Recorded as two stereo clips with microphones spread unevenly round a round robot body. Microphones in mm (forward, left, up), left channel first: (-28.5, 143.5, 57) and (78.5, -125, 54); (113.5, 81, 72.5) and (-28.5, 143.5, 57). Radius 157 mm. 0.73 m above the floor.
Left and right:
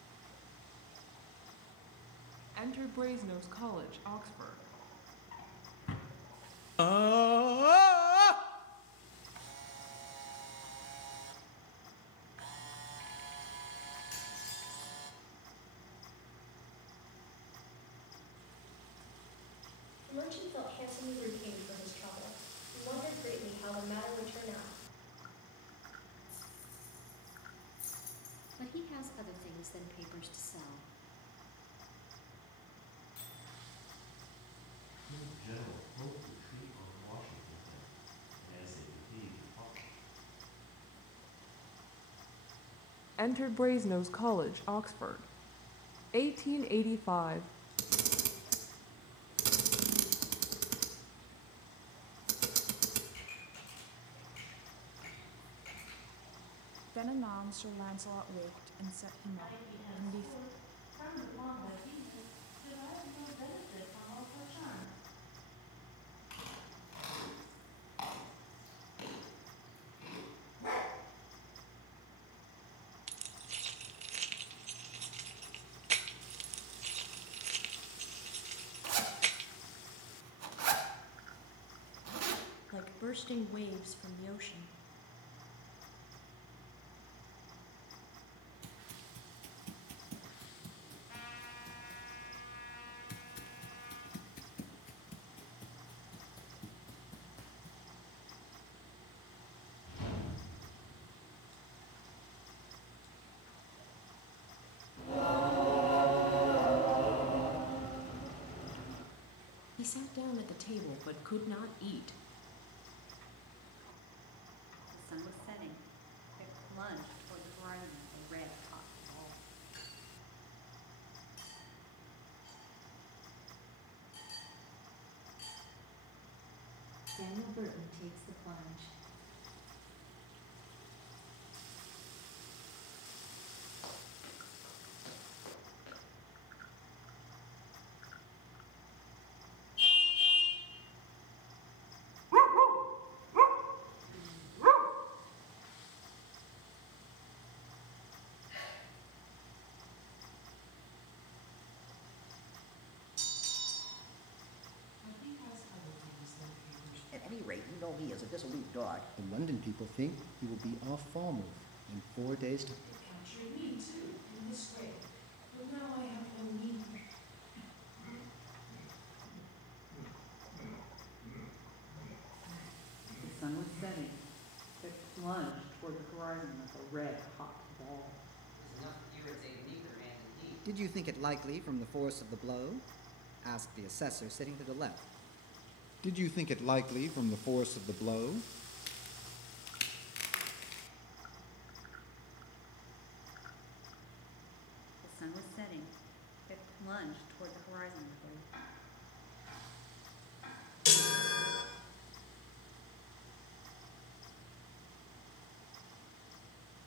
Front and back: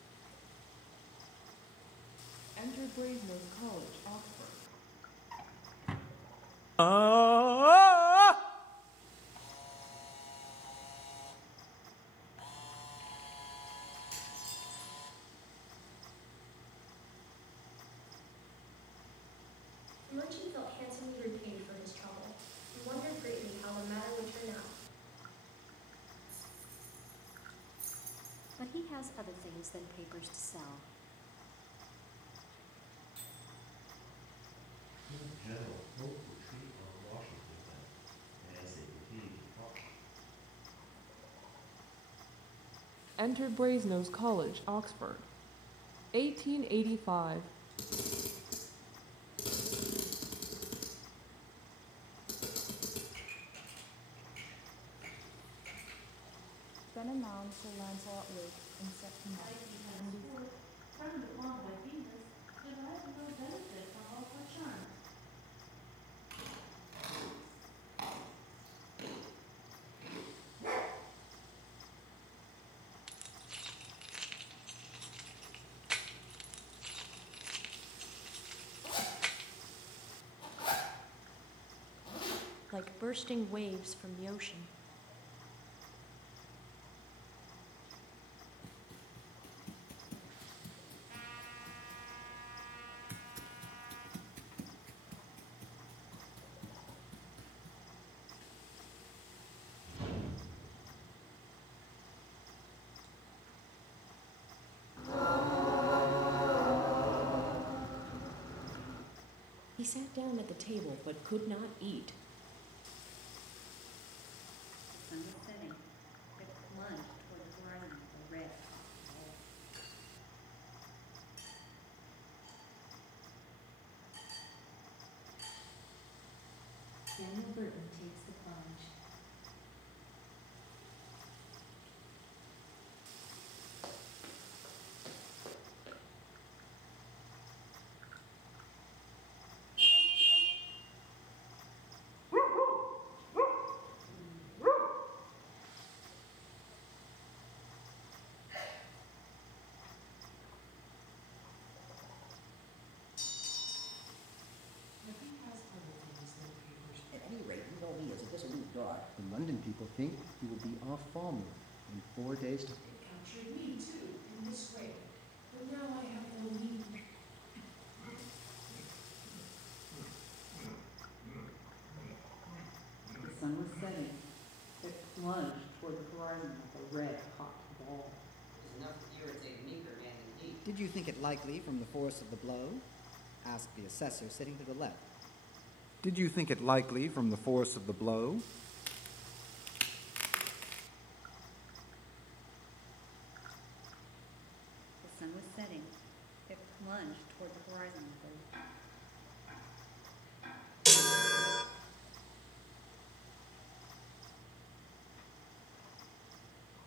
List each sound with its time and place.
2.6 s a woman speaking: 65° right, 1.2 m
5.3 s a drawer: 70° left, 1.6 m
6.8 s a scream: 55° left, 0.7 m
9.3 s a camera shutter: 55° right, 1.4 m
14.1 s dishes clattering: 105° left, 7 m
20.1 s a woman speaking: straight behind, 3.5 m
26.3 s keys jangling: 140° left, 4 m
28.6 s a woman speaking: 50° left, 1.9 m
33.2 s a microwave: 100° left, 6.5 m
35.0 s a man speaking: 135° left, 5 m
39.8 s a finger snap: 125° left, 5 m
43.2 s a woman speaking: 175° right, 0.5 m
47.8 s a camera shutter: 90° right, 1.1 m
53.1 s a pop: 140° left, 9.5 m
57.0 s a woman speaking: 100° right, 0.7 m
59.4 s a woman speaking: 115° left, 6 m
66.3 s chewing: 150° left, 4.5 m
70.6 s a dog barking: 125° left, 5.5 m
73.1 s keys jangling: 125° right, 0.6 m
78.8 s a zipper: 85° right, 1.8 m
82.7 s a woman speaking: 75° left, 1.4 m
88.6 s footsteps: 105° right, 1.5 m; by 92.0 s 10° left, 3 m
91.1 s a trumpet: 170° left, 2.0 m
93.1 s footsteps: 80° left, 0.8 m; by 97.8 s 165° right, 2.5 m
99.8 s a whoosh: 105° left, 8.5 m
105.0 s singing: 45° left, 3 m
109.8 s a woman speaking: 135° left, 1.4 m
114.9 s a woman speaking: 55° right, 1.9 m
119.7 s cutlery clinking: 145° left, 9.5 m
121.4 s cutlery clinking: 80° left, 5 m
127.2 s a woman speaking: 10° right, 2 m
133.8 s running footsteps: 85° left, 7 m; by 136.0 s 105° left, 8 m
139.8 s a car horn: 130° left, 6.5 m
142.3 s a dog barking: 105° right, 1.2 m
148.5 s a sneeze: 85° left, 2.5 m
153.2 s a bell: 60° right, 2 m
155.0 s a woman speaking: 155° left, 6 m
157.1 s a man speaking: 160° right, 1.3 m
159.2 s a man speaking: 125° right, 1.0 m
162.8 s a woman speaking: 150° left, 5.5 m
166.8 s a squeak: 60° left, 5.5 m
173.2 s a woman speaking: 30° left, 2.5 m
178.5 s a man speaking: 100° left, 6 m
180.7 s a man speaking: 30° right, 0.8 m
186.0 s a man speaking: 55° left, 0.6 m
188.9 s a crack: 55° left, 1.5 m
195.0 s a woman speaking: 160° left, 1.5 m
198.5 s ticking: 120° left, 5 m
200.8 s a chime: 65° left, 1.6 m